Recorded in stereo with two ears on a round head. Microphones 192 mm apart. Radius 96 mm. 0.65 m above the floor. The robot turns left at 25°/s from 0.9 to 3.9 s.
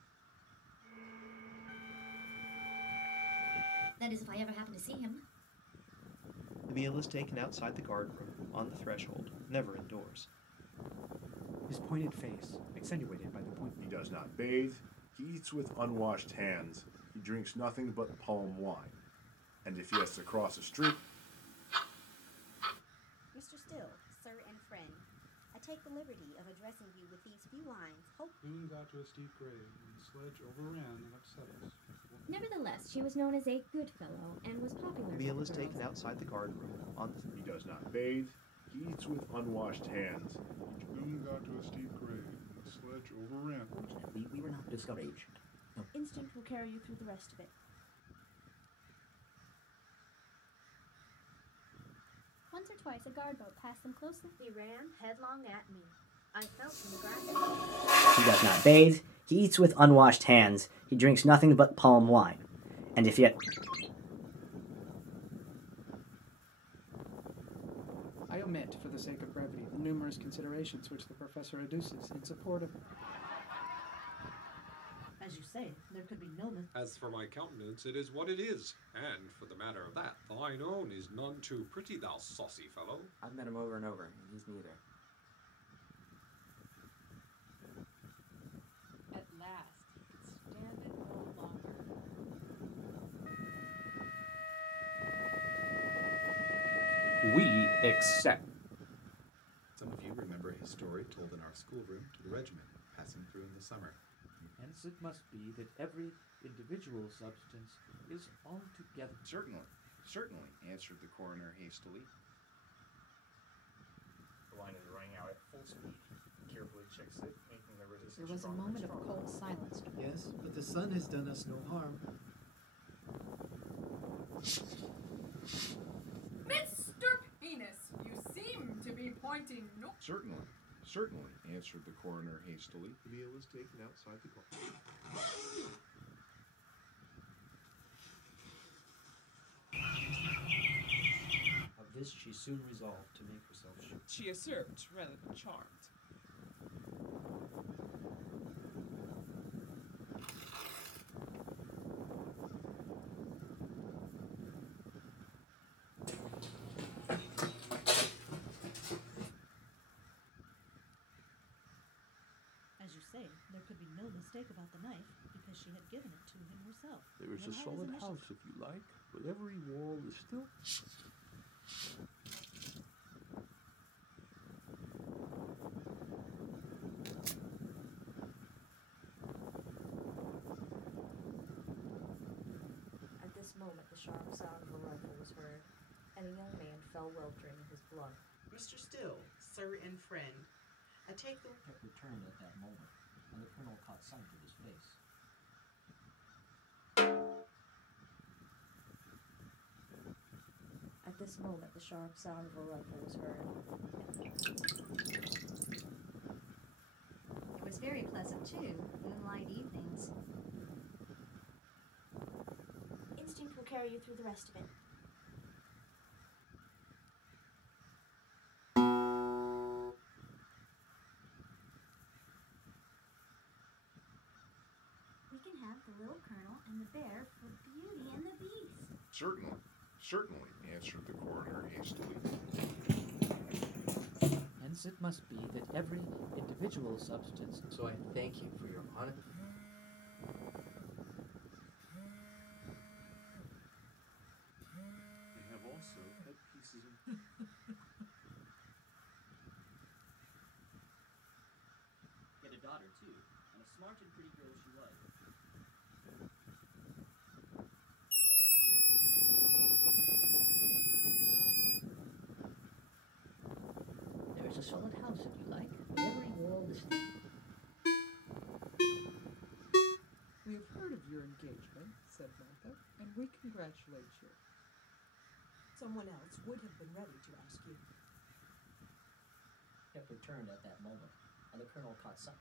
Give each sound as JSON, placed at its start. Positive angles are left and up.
{"t": 1.7, "sound": "a flute", "azimuth_deg": -100, "distance_m": 1.8}
{"t": 4.0, "sound": "a woman speaking", "side_deg": -45, "distance_m": 1.3}
{"t": 6.7, "sound": "a man speaking", "side_deg": 30, "distance_m": 0.5}
{"t": 11.7, "sound": "a man speaking", "side_deg": 0, "distance_m": 0.6}
{"t": 13.8, "sound": "a man speaking", "side_deg": -15, "distance_m": 0.9}
{"t": 19.9, "sound": "ticking", "side_deg": -70, "distance_m": 1.8}
{"t": 23.3, "sound": "a woman speaking", "side_deg": 15, "distance_m": 0.9}
{"t": 28.4, "sound": "a man speaking", "side_deg": 25, "distance_m": 1.6}
{"t": 32.3, "sound": "a woman speaking", "side_deg": -45, "distance_m": 0.7}
{"t": 35.1, "sound": "a man speaking", "side_deg": 20, "distance_m": 0.5}
{"t": 37.4, "sound": "a man speaking", "side_deg": 5, "distance_m": 0.8}
{"t": 40.9, "sound": "a man speaking", "side_deg": -40, "distance_m": 1.1}
{"t": 43.8, "sound": "a man speaking", "side_deg": 10, "distance_m": 1.2}
{"t": 45.9, "sound": "a woman speaking", "side_deg": 25, "distance_m": 0.6}
{"t": 52.5, "sound": "a woman speaking", "side_deg": 20, "distance_m": 0.7}
{"t": 54.4, "sound": "a woman speaking", "side_deg": -15, "distance_m": 1.5}
{"t": 56.4, "sound": "a toilet flushing", "side_deg": 15, "distance_m": 1.7}
{"t": 58.2, "sound": "a man speaking", "side_deg": -10, "distance_m": 0.6}
{"t": 63.4, "sound": "a ringtone", "side_deg": 20, "distance_m": 1.3}
{"t": 68.3, "sound": "a man speaking", "side_deg": 30, "distance_m": 0.8}
{"t": 72.8, "sound": "laughter", "side_deg": 50, "distance_m": 1.9}
{"t": 75.2, "sound": "a woman speaking", "side_deg": 5, "distance_m": 1.4}
{"t": 76.7, "sound": "a man speaking", "side_deg": -60, "distance_m": 1.0}
{"t": 83.2, "sound": "a man speaking", "side_deg": -15, "distance_m": 1.0}
{"t": 89.1, "sound": "a woman speaking", "side_deg": -25, "distance_m": 1.2}
{"t": 93.3, "sound": "a flute", "side_deg": 45, "distance_m": 0.7}
{"t": 97.2, "sound": "a man speaking", "side_deg": 15, "distance_m": 0.9}
{"t": 99.8, "sound": "a man speaking", "side_deg": -60, "distance_m": 1.3}
{"t": 104.6, "sound": "a man speaking", "side_deg": 0, "distance_m": 1.1}
{"t": 109.2, "sound": "a man speaking", "side_deg": -40, "distance_m": 0.9}
{"t": 114.5, "sound": "a man speaking", "side_deg": -5, "distance_m": 3.0}
{"t": 118.2, "sound": "a woman speaking", "side_deg": 0, "distance_m": 1.0}
{"t": 120.0, "sound": "a man speaking", "side_deg": -65, "distance_m": 1.8}
{"t": 124.4, "sound": "a whoosh", "side_deg": -15, "distance_m": 2.5}
{"t": 126.5, "sound": "a shout", "side_deg": 10, "distance_m": 1.2}
{"t": 130.0, "sound": "a man speaking", "side_deg": -30, "distance_m": 0.6}
{"t": 133.0, "sound": "a man speaking", "side_deg": 25, "distance_m": 1.2}
{"t": 134.5, "sound": "a zipper", "side_deg": 35, "distance_m": 1.5}
{"t": 139.7, "sound": "a bird", "side_deg": 45, "distance_m": 1.7}
{"t": 141.8, "sound": "a man speaking", "side_deg": 30, "distance_m": 2.5}
{"t": 144.1, "sound": "a woman speaking", "side_deg": 35, "distance_m": 0.7}
{"t": 150.2, "sound": "tearing paper", "side_deg": -65, "distance_m": 2.0}
{"t": 156.1, "sound": "running footsteps", "side_deg": -15, "distance_m": 1.4}
{"t": 162.8, "sound": "a woman speaking", "side_deg": -30, "distance_m": 0.7}
{"t": 167.2, "sound": "a man speaking", "side_deg": -15, "distance_m": 0.5}
{"t": 170.6, "sound": "a whoosh", "side_deg": -20, "distance_m": 1.0}
{"t": 172.2, "sound": "crumpling", "side_deg": -45, "distance_m": 1.9}
{"t": 177.1, "sound": "tearing paper", "side_deg": -45, "distance_m": 0.9}
{"t": 183.2, "sound": "a woman speaking", "side_deg": 10, "distance_m": 1.5}
{"t": 188.5, "sound": "a woman speaking", "side_deg": 45, "distance_m": 2.0}
{"t": 191.6, "sound": "a man speaking", "side_deg": -10, "distance_m": 3.0}
{"t": 197.0, "sound": "a snare drum", "side_deg": 30, "distance_m": 1.5}
{"t": 201.0, "sound": "a woman speaking", "side_deg": 0, "distance_m": 1.1}
{"t": 204.1, "sound": "dripping", "side_deg": -30, "distance_m": 0.9}
{"t": 207.6, "sound": "a woman speaking", "side_deg": -10, "distance_m": 3.0}
{"t": 213.2, "sound": "a woman speaking", "side_deg": 30, "distance_m": 2.5}
{"t": 218.8, "sound": "a guitar", "side_deg": -15, "distance_m": 0.9}
{"t": 225.3, "sound": "a woman speaking", "side_deg": -15, "distance_m": 3.0}
{"t": 229.1, "sound": "a man speaking", "side_deg": 40, "distance_m": 1.2}
{"t": 231.8, "sound": "running footsteps", "side_deg": -60, "distance_m": 1.3}
{"t": 234.6, "sound": "a man speaking", "side_deg": -20, "distance_m": 0.6}
{"t": 237.7, "sound": "a man speaking", "side_deg": -20, "distance_m": 2.5}
{"t": 239.2, "sound": "a phone buzzing", "side_deg": 50, "distance_m": 2.0}
{"t": 245.3, "sound": "a man speaking", "side_deg": -10, "distance_m": 1.2}
{"t": 247.1, "sound": "a giggle", "side_deg": -85, "distance_m": 1.6}
{"t": 252.4, "sound": "a man speaking", "side_deg": -40, "distance_m": 1.3}
{"t": 258.1, "sound": "a scream", "side_deg": 10, "distance_m": 0.7}
{"t": 264.3, "sound": "a man speaking", "side_deg": -35, "distance_m": 1.4}
{"t": 266.0, "sound": "a ringtone", "side_deg": 50, "distance_m": 1.0}
{"t": 270.4, "sound": "a woman speaking", "side_deg": 30, "distance_m": 0.6}
{"t": 275.8, "sound": "a woman speaking", "side_deg": 20, "distance_m": 1.1}
{"t": 279.9, "sound": "a man speaking", "side_deg": -15, "distance_m": 2.5}